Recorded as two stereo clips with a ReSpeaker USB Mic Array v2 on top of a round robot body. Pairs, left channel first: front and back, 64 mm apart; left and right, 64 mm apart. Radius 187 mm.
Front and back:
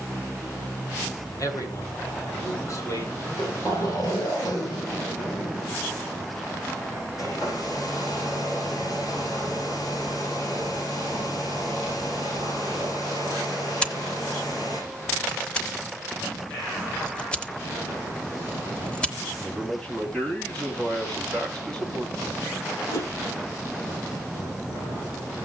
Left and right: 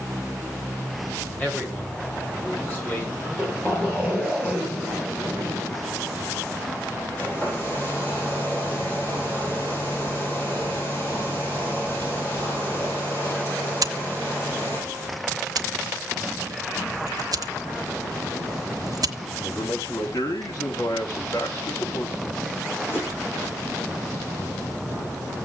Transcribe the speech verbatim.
Everyone. Just wait. Never mention my theories until I have some facts to support them.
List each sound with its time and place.
1.4 s a man speaking: 30° left, 5.5 m
3.2 s a zipper: 25° left, 8.5 m
7.2 s a hair dryer: 25° left, 7 m
13.8 s scissors: 75° right, 1.4 m
19.4 s a man speaking: 75° left, 4 m
22.9 s a whoosh: 35° left, 9 m